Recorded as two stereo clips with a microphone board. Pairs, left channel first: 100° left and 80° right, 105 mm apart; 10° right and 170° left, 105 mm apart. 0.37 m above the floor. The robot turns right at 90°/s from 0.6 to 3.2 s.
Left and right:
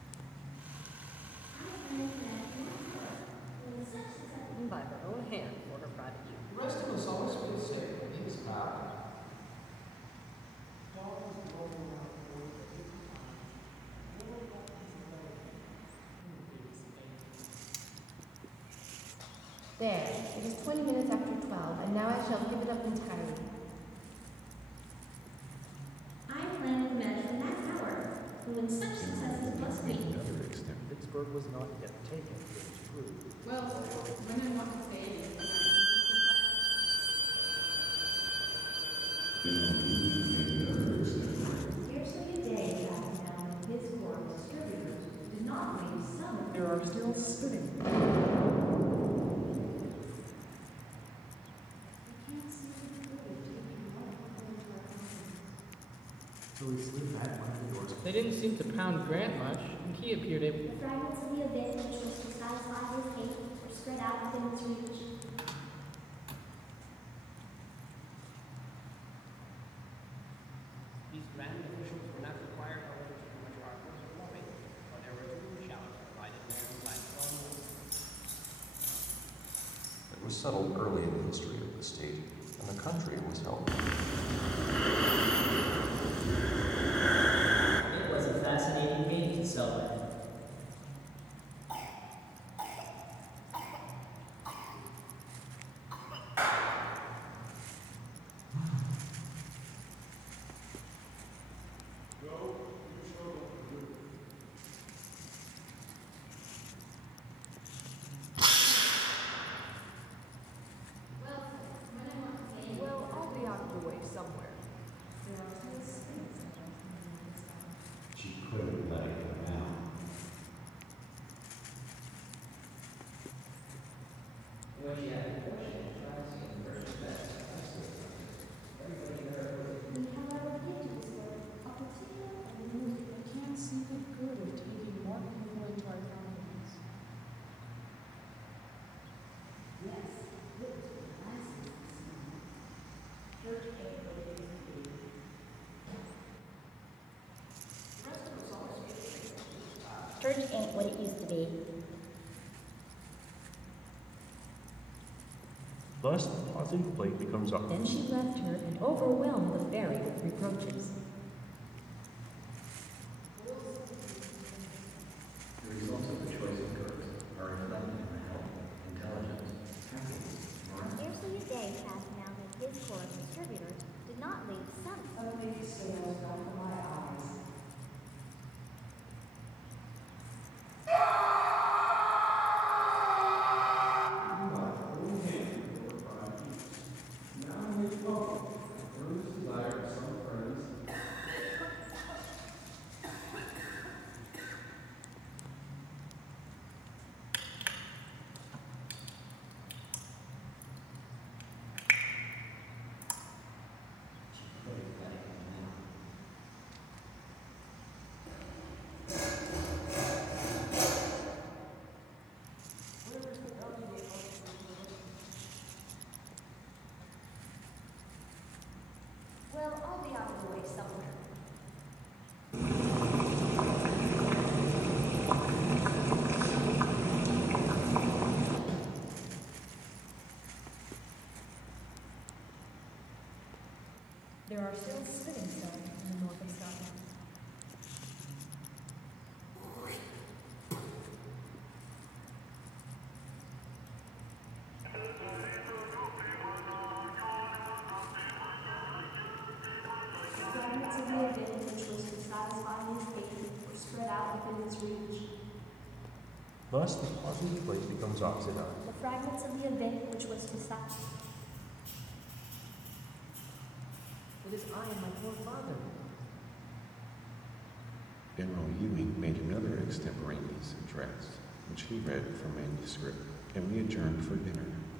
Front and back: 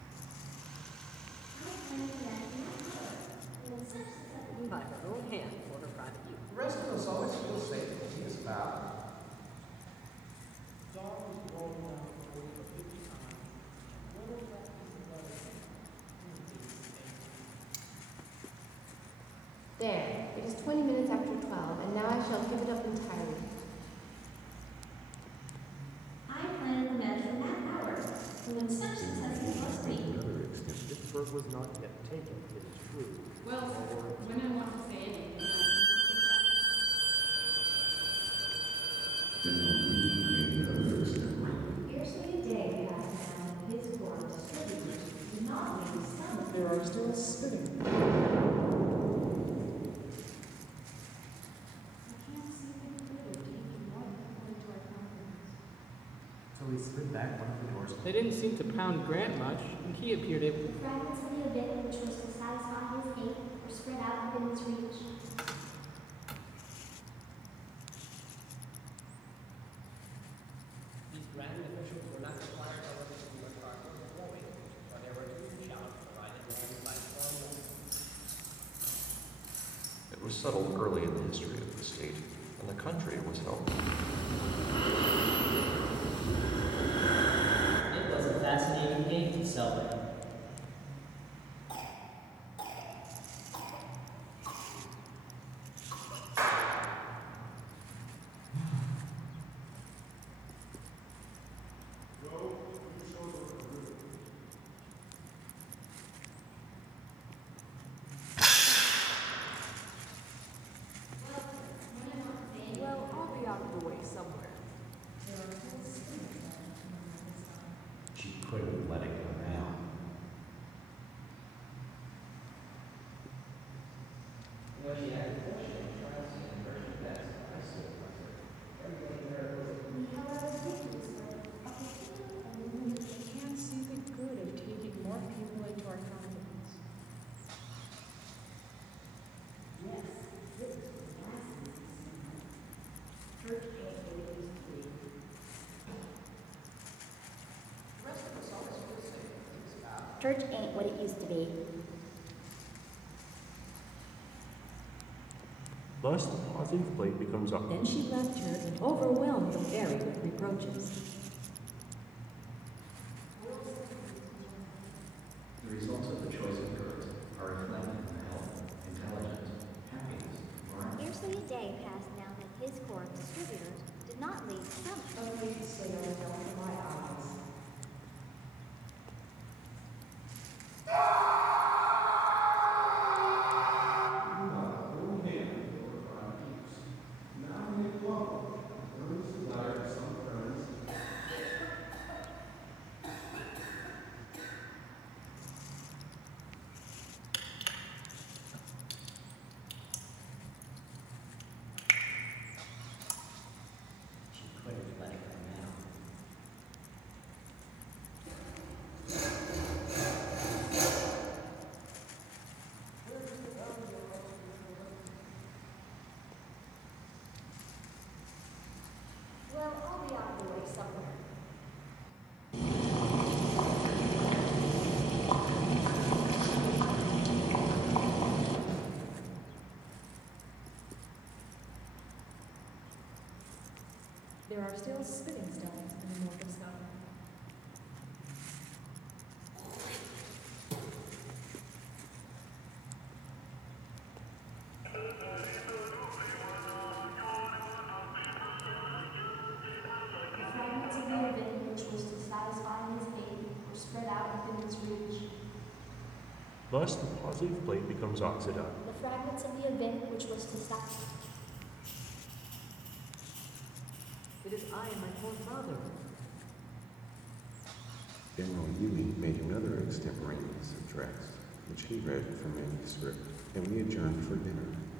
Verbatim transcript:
By her own hand for her private use. The rest of us always feel safe when he is about. There, it is twenty minutes after twelve, and now I shall give it up entirely. I planned the match for that hour, and when such success as must be. Pittsburgh was not yet taken, it is true. Well, when I want to say it, here's a good day, Captain Allen, his foreign distributors do not make some of there are still spitting. I can't see the good of taking all the to our company. So we slid back one of the doors. They didn't seem to pound Grant much, and he appeared able. The fragments of the event which was to satisfy his hate were spread out within his reach. These grand officials were not required however to do apartments or warming, for there were food showers provided there in Blackstone. It was settled early in the history of the state, and the country was held. It was a fascinating game to celebrate. Church ain't what it used to be. Thus, the positive plate becomes up. Then she left her and overwhelmed the fairy with reproaches. The results of the choice of goods are reflected in the health, intelligence, happiness, morality. Scarcely a day passed now that his foreign distributors did not leave some only sales down to my eyes. There are still spitting stones in the north of Scotland. The fragments of the event which was to satisfy his hate were spread out within its reach. Thus, the positive plate becomes oxidized. The fragments of the event which was to satisfy. It is I, my poor father. General Ewing made another extemporaneous address, which he read from manuscript, and we adjourned for dinner.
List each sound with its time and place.
1.5 s a woman speaking: 10° right, 4.5 m; by 4.4 s 140° left, 4.5 m
4.5 s a man speaking: 40° left, 1.0 m
6.5 s a man speaking: 115° left, 2 m
10.8 s a woman speaking: 90° right, 2.5 m
17.7 s cutlery clinking: 15° left, 0.9 m
19.8 s a woman speaking: 45° right, 1.2 m
26.3 s a woman speaking: 55° right, 4.5 m
29.0 s a man speaking: 165° right, 0.8 m
30.9 s a man speaking: 145° right, 1.0 m
33.4 s a woman speaking: 155° left, 4 m
35.4 s a violin: 160° right, 2.5 m
39.4 s a man speaking: 160° left, 5.5 m
41.9 s a woman speaking: 165° left, 5.5 m
46.5 s a woman speaking: 15° right, 1.7 m
47.8 s an explosion: 135° left, 1.6 m
52.1 s a woman speaking: 85° right, 3 m
56.5 s a man speaking: 125° right, 2 m
58.0 s a man speaking: 35° right, 0.9 m
60.6 s a woman speaking: 150° right, 4.5 m
65.4 s a cupboard door: 105° right, 0.8 m
71.1 s a man speaking: straight behind, 2.0 m
76.5 s keys jangling: 130° left, 3 m
80.1 s a man speaking: 60° left, 1.2 m
83.7 s breathing: 20° left, 1.0 m
87.9 s a man speaking: 160° left, 3.5 m
91.7 s a cough: 10° right, 2 m
96.4 s a clap: 140° right, 1.6 m
98.5 s a phone buzzing: 15° right, 3 m
102.2 s a man speaking: 55° right, 5.5 m
108.4 s a drill: 105° right, 1.5 m
111.2 s a woman speaking: 30° right, 4 m
112.7 s a woman speaking: 30° right, 1.0 m
115.2 s a woman speaking: 160° left, 3 m
118.2 s a man speaking: 115° left, 1.7 m
124.8 s a man speaking: 175° left, 4.5 m
129.9 s a woman speaking: 115° right, 3 m
133.1 s a woman speaking: 115° right, 1.5 m
139.7 s a woman speaking: 45° right, 2 m
143.4 s a woman speaking: 90° right, 4 m
145.9 s a snare drum: 115° right, 4.5 m
148.0 s a man speaking: 150° right, 3.5 m
150.2 s a woman speaking: 140° left, 0.9 m
156.0 s a man speaking: 35° left, 0.9 m
157.7 s a woman speaking: 50° right, 1.1 m
163.4 s a woman speaking: 120° right, 3.5 m
165.6 s a man speaking: 150° right, 4.5 m
171.0 s a woman speaking: 70° left, 0.9 m
175.1 s a woman speaking: 120° left, 2 m
180.9 s a scream: 170° right, 1.1 m
184.2 s a man speaking: 145° left, 5.5 m
190.9 s a cough: 10° right, 1.9 m
197.3 s crushing: 10° right, 1.0 m
204.3 s a man speaking: 110° right, 3 m
208.3 s sawing: 165° left, 2.5 m
213.0 s a man speaking: 45° right, 2.5 m
219.5 s a woman speaking: 175° right, 2.5 m
222.5 s boiling: 10° right, 1.0 m
228.7 s a snare drum: 55° right, 3 m
234.5 s a woman speaking: 165° left, 1.3 m
239.6 s throat clearing: 160° left, 1.2 m
244.8 s singing: 35° right, 0.8 m
250.3 s a woman speaking: 140° right, 3 m
256.7 s a man speaking: 90° right, 1.0 m
258.8 s a woman speaking: 15° right, 1.3 m
260.9 s writing: 90° right, 5 m
264.4 s a man speaking: 65° right, 1.3 m
268.4 s a man speaking: 10° left, 1.0 m